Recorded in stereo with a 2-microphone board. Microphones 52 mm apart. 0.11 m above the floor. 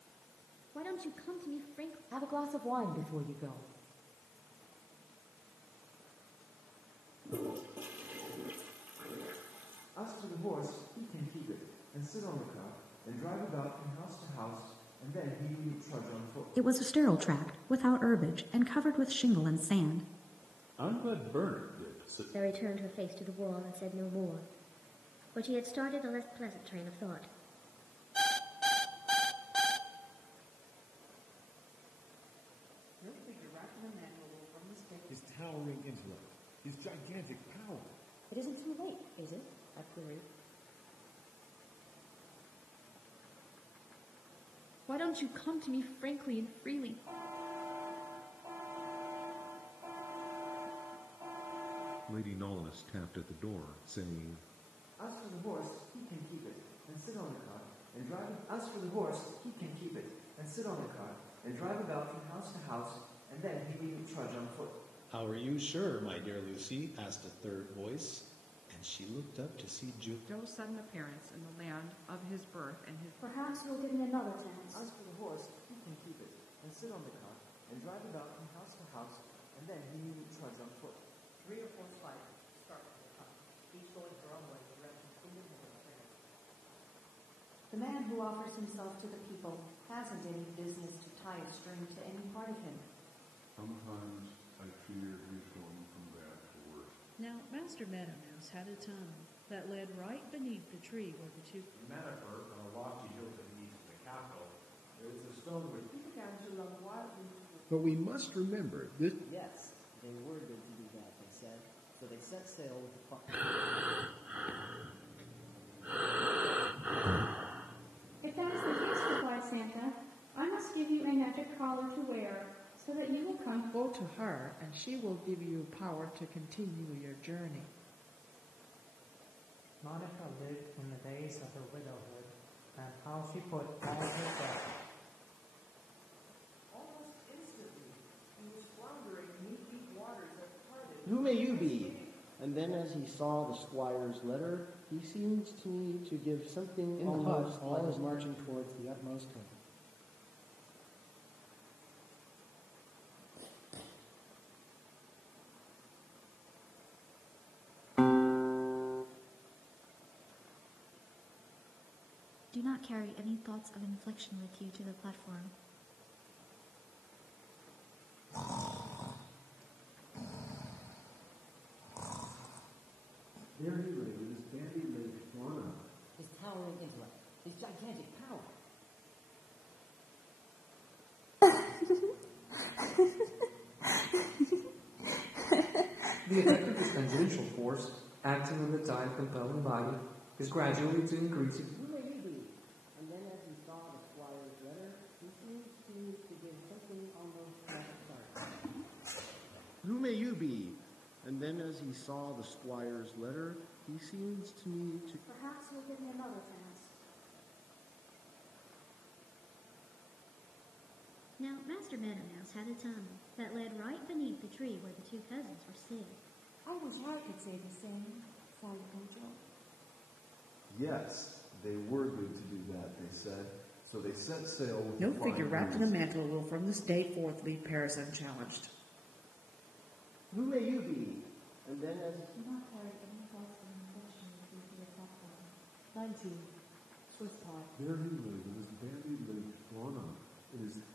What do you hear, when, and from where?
0.8 s a woman speaking: 30° left (ahead or behind), 1.4 m
2.1 s a woman speaking: 10° right (ahead or behind), 4.5 m
7.2 s a toilet flushing: 35° right (ahead or behind), 3.5 m
9.9 s a man speaking: 70° left (ahead or behind), 6.5 m
16.6 s a woman speaking: 10° left (ahead or behind), 1.2 m
20.8 s a man speaking: 45° right (ahead or behind), 3.5 m
22.3 s a woman speaking: 20° right (ahead or behind), 1.6 m
28.2 s an alarm clock: 10° left (ahead or behind), 0.7 m
33.0 s a woman speaking: 75° right (ahead or behind), 8 m
35.1 s a man speaking: 50° left (ahead or behind), 2.5 m
38.3 s a woman speaking: 55° left (ahead or behind), 3.5 m
44.9 s a woman speaking: 25° left (ahead or behind), 1.5 m
47.1 s a buzzer: 60° right (ahead or behind), 3.5 m
52.1 s a man speaking: 20° left (ahead or behind), 1.2 m
55.0 s a man speaking: 40° left (ahead or behind), 5.5 m
58.5 s a man speaking: 65° right (ahead or behind), 9.5 m
65.1 s a man speaking: 20° right (ahead or behind), 2.5 m
70.3 s a woman speaking: 15° right (ahead or behind), 1.7 m
73.2 s a woman speaking: 55° left (ahead or behind), 5 m
74.7 s a man speaking: 75° left (ahead or behind), 5 m
81.4 s a man speaking: 40° left (ahead or behind), 8 m
87.7 s a woman speaking: 30° left (ahead or behind), 5 m
93.6 s a man speaking: 75° right (ahead or behind), 5 m
97.2 s a woman speaking: 5° left (ahead or behind), 2 m
101.7 s a man speaking: 5° right (ahead or behind), 9.5 m
105.9 s a woman speaking: 40° left (ahead or behind), 8 m
107.7 s a man speaking: 35° right (ahead or behind), 1.5 m
109.2 s a man speaking: 50° left (ahead or behind), 4 m
113.3 s breathing: 30° right (ahead or behind), 0.9 m
118.2 s a woman speaking: 60° right (ahead or behind), 3.5 m
123.7 s a woman speaking: 30° right (ahead or behind), 2 m
129.8 s a man speaking: 55° left (ahead or behind), 5.5 m
133.8 s an explosion: 70° left (ahead or behind), 3.5 m
136.7 s a woman speaking: 40° left (ahead or behind), 8.5 m
141.1 s a man speaking: 20° right (ahead or behind), 3.5 m
147.0 s a man speaking: 20° left (ahead or behind), 3 m
153.4 s writing: 65° right (ahead or behind), 5 m
158.0 s a guitar: centre (ahead or behind), 2.5 m
162.5 s a woman speaking: 10° right (ahead or behind), 1.1 m
168.3 s snoring: 70° left (ahead or behind), 2.5 m
173.6 s a man speaking: 70° right (ahead or behind), 6.5 m
176.2 s a man speaking: 35° left (ahead or behind), 4 m
181.4 s a giggle: 70° left (ahead or behind), 1.1 m
186.3 s a man speaking: 55° right (ahead or behind), 5.5 m
191.8 s a man speaking: 60° right (ahead or behind), 4 m
197.7 s footsteps: 60° left (ahead or behind), 5 m; by 199.7 s 75° left (ahead or behind), 7.5 m
199.8 s a man speaking: 5° right (ahead or behind), 1.7 m
205.3 s a woman speaking: 75° left (ahead or behind), 7.5 m
211.4 s a woman speaking: 15° left (ahead or behind), 1.6 m
216.7 s a woman speaking: 60° left (ahead or behind), 3.5 m
220.7 s a man speaking: 60° left (ahead or behind), 5 m
225.0 s a woman speaking: 50° right (ahead or behind), 2 m
230.3 s a man speaking: 20° right (ahead or behind), 5.5 m
232.3 s a woman speaking: 10° left (ahead or behind), 5 m
235.9 s a woman speaking: 35° left (ahead or behind), 3.5 m
237.8 s a man speaking: 65° right (ahead or behind), 4 m